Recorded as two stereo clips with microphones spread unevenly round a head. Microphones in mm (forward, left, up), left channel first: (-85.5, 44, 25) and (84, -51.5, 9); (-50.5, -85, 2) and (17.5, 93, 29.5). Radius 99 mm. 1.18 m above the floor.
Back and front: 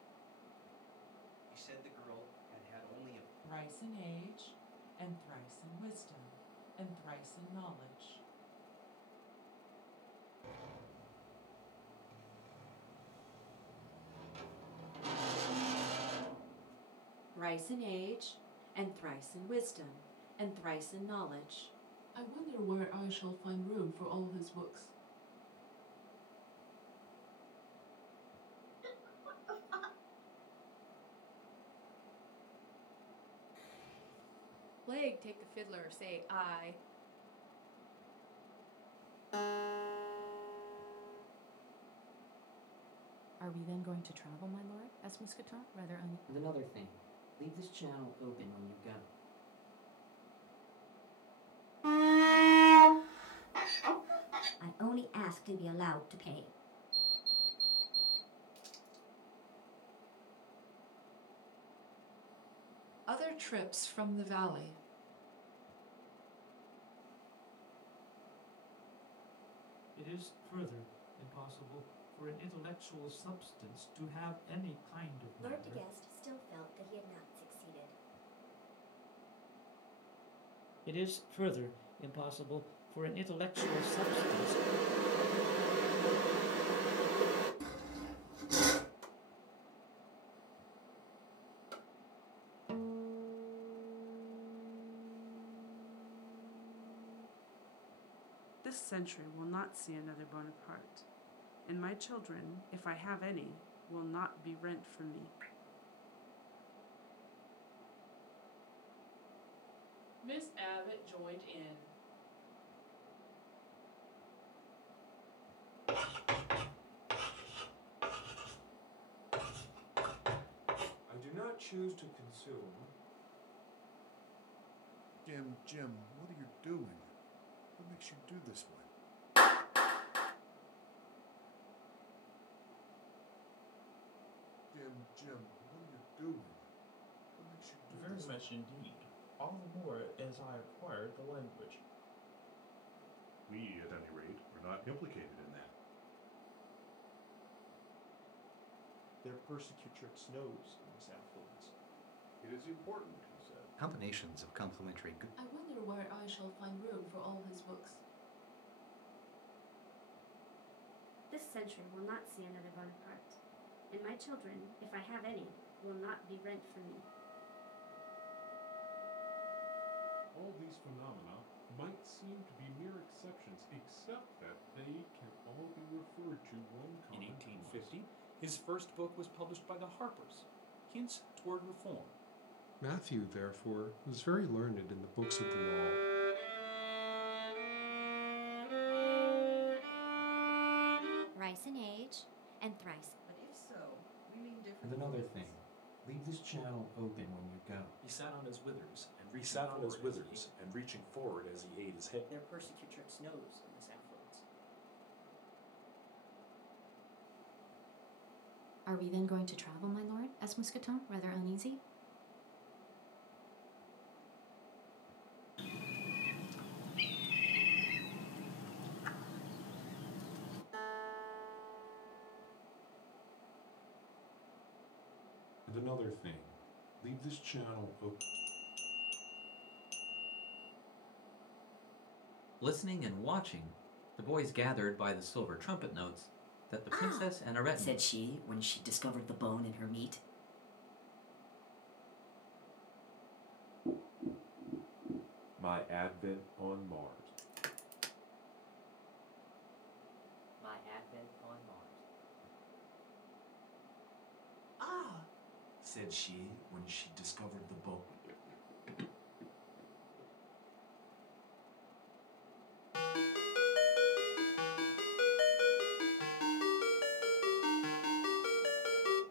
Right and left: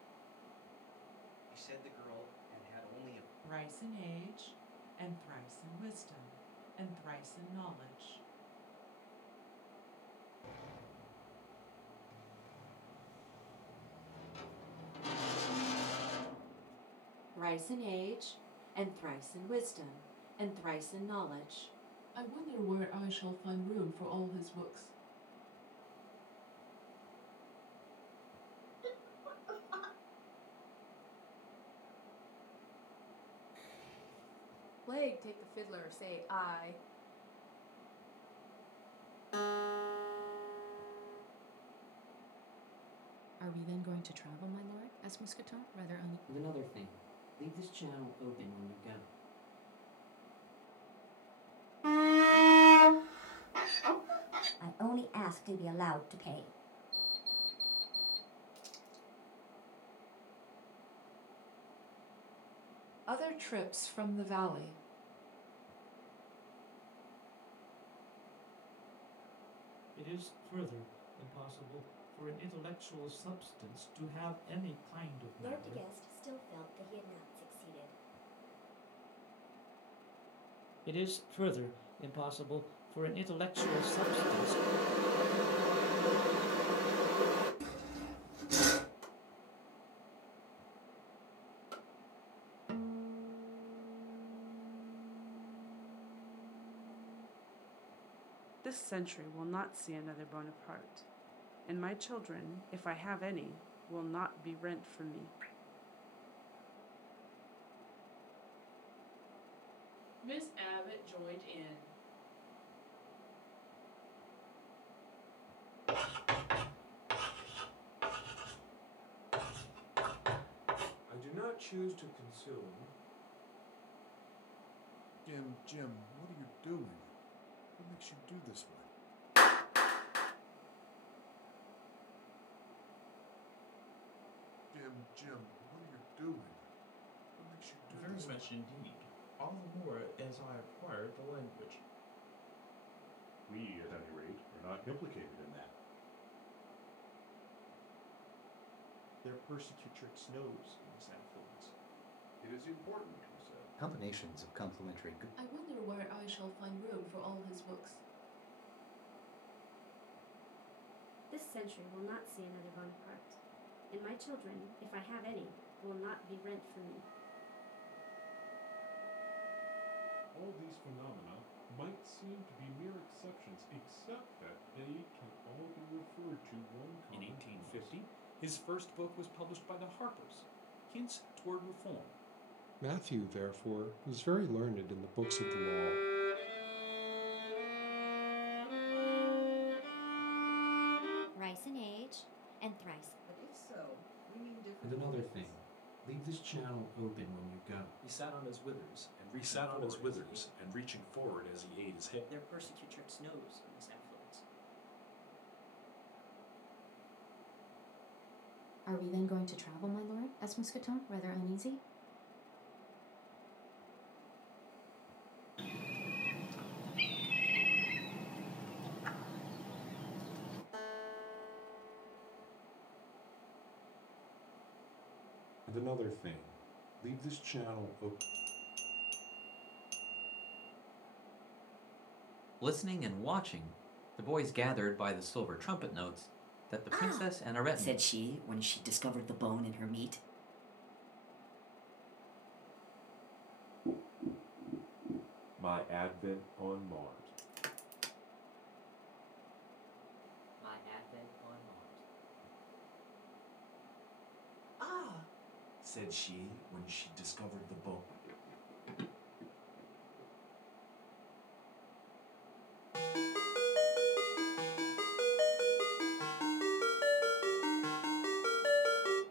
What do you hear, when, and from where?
1.5 s a man speaking: 15° left, 1.9 m
3.4 s a woman speaking: 85° left, 1.3 m
10.4 s a sliding door: 75° right, 0.8 m
17.4 s a woman speaking: 5° right, 2 m
22.1 s a woman speaking: 5° left, 3 m
28.8 s laughter: 5° right, 2.0 m
33.5 s whispering: 160° left, 1.0 m
34.9 s a woman speaking: 50° right, 0.8 m
39.3 s a guitar: 150° right, 1.2 m
43.4 s a woman speaking: 45° left, 0.6 m
46.3 s a man speaking: 5° left, 1.9 m
51.8 s a shout: 10° left, 2 m
54.6 s a woman speaking: 170° left, 1.2 m
56.9 s an alarm clock: straight ahead, 2 m
58.5 s crumpling: 25° left, 3 m
63.1 s a woman speaking: 15° right, 1.1 m
70.0 s a man speaking: 125° left, 1.6 m
75.4 s a woman speaking: 5° left, 2 m
80.9 s a man speaking: 155° right, 0.7 m
83.6 s boiling: 5° left, 2.0 m
87.6 s sawing: 35° left, 1.3 m
89.0 s chopping: 20° left, 2.5 m
92.7 s a guitar: 35° left, 0.6 m
98.6 s a woman speaking: 160° left, 0.6 m
105.4 s dripping: 5° left, 2 m
110.2 s a woman speaking: 20° left, 2.5 m
115.9 s writing: 30° left, 1.7 m
121.1 s a man speaking: 5° left, 2.5 m
125.3 s a man speaking: 65° right, 0.6 m
129.4 s a clap: 140° right, 0.9 m
134.7 s a man speaking: 80° left, 1.0 m
137.9 s a woman speaking: 145° right, 1.6 m
143.5 s a man speaking: 10° right, 0.6 m
149.2 s a man speaking: 60° left, 0.7 m
152.4 s a man speaking: 125° right, 1.2 m
153.8 s a man speaking: 40° right, 0.7 m
155.4 s a woman speaking: 120° left, 1.4 m
161.3 s a woman speaking: 5° left, 1.7 m
167.0 s a flute: 85° left, 0.8 m
170.3 s a man speaking: 15° left, 0.7 m
177.1 s a man speaking: 75° right, 0.8 m
182.8 s a man speaking: 130° left, 0.7 m
185.2 s a violin: 45° right, 1.0 m
191.3 s a woman speaking: 60° right, 0.5 m
193.2 s a woman speaking: 10° right, 1.8 m
194.8 s a man speaking: 45° left, 1.7 m
198.0 s a man speaking: 5° right, 1.3 m
199.4 s a man speaking: 105° right, 0.9 m
202.3 s a man speaking: 45° left, 1.2 m
208.9 s a woman speaking: 35° right, 0.8 m
215.6 s a bird: 165° left, 0.5 m
220.7 s a guitar: 15° left, 2.5 m
225.7 s a man speaking: 145° left, 1.2 m
228.2 s a bell: 100° left, 0.8 m
232.6 s a man speaking: 165° left, 0.7 m
236.9 s a man speaking: 120° left, 1.1 m
243.8 s tapping: 35° left, 1.0 m
245.6 s a man speaking: 10° left, 0.6 m
247.4 s crushing: 20° left, 0.6 m
250.6 s a man speaking: 30° left, 1.0 m
254.8 s a man speaking: 10° right, 2.0 m
258.1 s running footsteps: 125° right, 1.6 m; by 260.3 s 70° left, 1.5 m
262.9 s a ringtone: 170° left, 0.8 m